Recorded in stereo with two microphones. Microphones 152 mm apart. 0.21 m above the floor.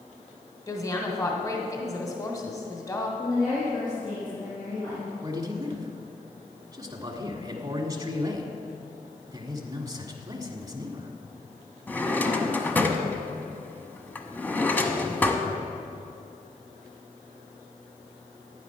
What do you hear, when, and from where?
0.7 s a woman speaking: 25° left (ahead or behind), 1.3 m
3.2 s a woman speaking: 30° left (ahead or behind), 3.5 m
5.2 s a man speaking: 25° right (ahead or behind), 1.4 m
11.9 s a drawer: 10° left (ahead or behind), 0.9 m